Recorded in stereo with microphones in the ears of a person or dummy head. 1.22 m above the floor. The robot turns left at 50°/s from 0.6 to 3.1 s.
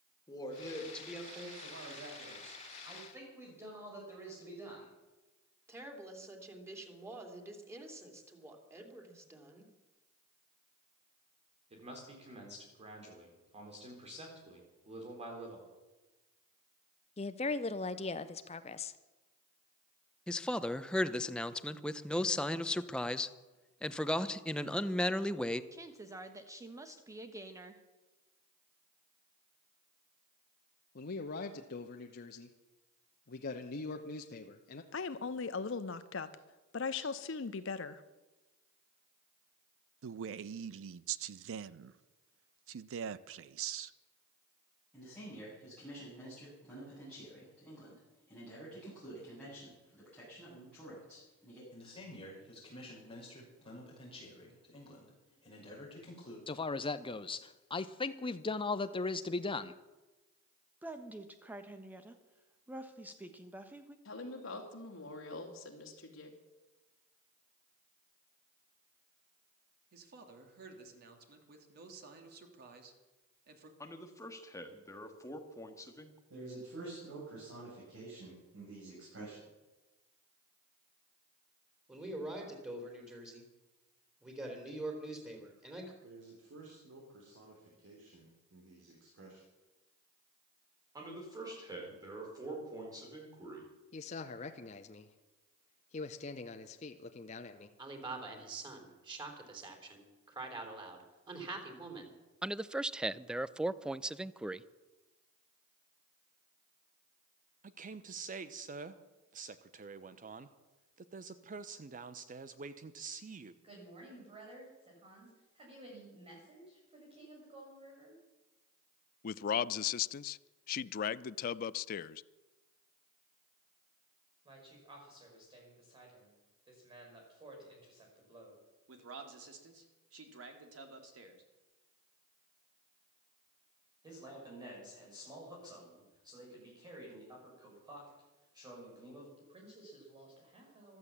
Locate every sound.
0.3 s a woman speaking: 20° left, 3.5 m; by 1.5 s 25° right, 3.5 m
1.6 s a man speaking: 90° right, 5.5 m; by 4.9 s 165° right, 5.5 m
5.7 s a woman speaking: 20° right (ahead or behind), 3 m
11.7 s a man speaking: 35° right (ahead or behind), 4.5 m
17.2 s a woman speaking: 30° left (ahead or behind), 0.7 m
20.3 s a man speaking: 5° left (ahead or behind), 0.8 m
25.7 s a woman speaking: 15° right (ahead or behind), 1.3 m
30.9 s a man speaking: 55° left (ahead or behind), 0.9 m
34.9 s a woman speaking: 65° left (ahead or behind), 0.9 m
40.0 s a man speaking: 80° right, 0.7 m
44.9 s a man speaking: 5° left (ahead or behind), 7.5 m
51.7 s a man speaking: 30° left (ahead or behind), 6 m
56.5 s a man speaking: 25° left (ahead or behind), 0.7 m
60.8 s a woman speaking: 10° right (ahead or behind), 1.3 m
64.0 s a woman speaking: 75° left (ahead or behind), 2.5 m
69.9 s a man speaking: 60° right (ahead or behind), 3 m
73.8 s a man speaking: 20° left (ahead or behind), 1.7 m
76.3 s a man speaking: 85° right, 7 m
81.9 s a man speaking: 15° right (ahead or behind), 3 m
86.0 s a man speaking: 90° right, 3.5 m
91.0 s a man speaking: 20° right (ahead or behind), 5 m
93.9 s a man speaking: 35° left (ahead or behind), 0.8 m
97.8 s a man speaking: 30° right (ahead or behind), 4 m
102.4 s a man speaking: 10° right (ahead or behind), 0.5 m
107.6 s a man speaking: 40° right (ahead or behind), 0.8 m
113.6 s a woman speaking: 30° right (ahead or behind), 7 m
119.2 s a man speaking: 50° left (ahead or behind), 0.5 m
124.5 s a man speaking: 25° right (ahead or behind), 5 m
128.9 s a man speaking: 85° right, 2.5 m
134.0 s a man speaking: 20° right (ahead or behind), 7 m
139.4 s a man speaking: 35° right (ahead or behind), 5 m